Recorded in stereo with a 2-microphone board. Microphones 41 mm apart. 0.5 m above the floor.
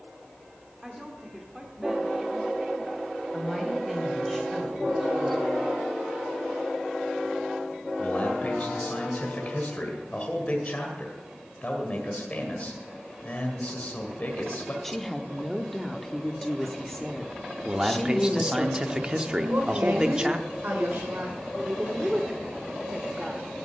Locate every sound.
0.8 s a woman speaking: 10° right (ahead or behind), 1.6 m
3.3 s a woman speaking: centre (ahead or behind), 3 m
8.0 s a man speaking: 35° left (ahead or behind), 1.8 m
14.8 s a woman speaking: 10° left (ahead or behind), 0.9 m
17.6 s a man speaking: 20° right (ahead or behind), 0.7 m
19.4 s a woman speaking: 60° right (ahead or behind), 2 m
21.5 s a woman speaking: 25° right (ahead or behind), 1.1 m